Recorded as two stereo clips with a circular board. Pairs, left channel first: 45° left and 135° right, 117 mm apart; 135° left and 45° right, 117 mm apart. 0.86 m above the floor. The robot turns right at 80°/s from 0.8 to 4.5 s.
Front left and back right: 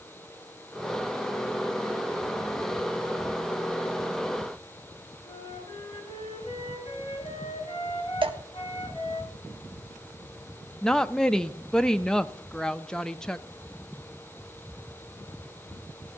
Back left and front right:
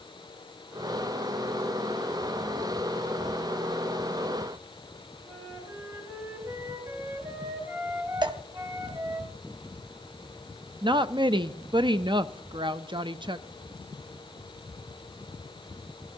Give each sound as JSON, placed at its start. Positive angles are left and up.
{"t": 5.3, "sound": "a flute", "azimuth_deg": 10, "distance_m": 3.0}
{"t": 8.2, "sound": "dripping", "azimuth_deg": -95, "distance_m": 0.7}
{"t": 10.8, "sound": "a woman speaking", "azimuth_deg": -40, "distance_m": 0.5}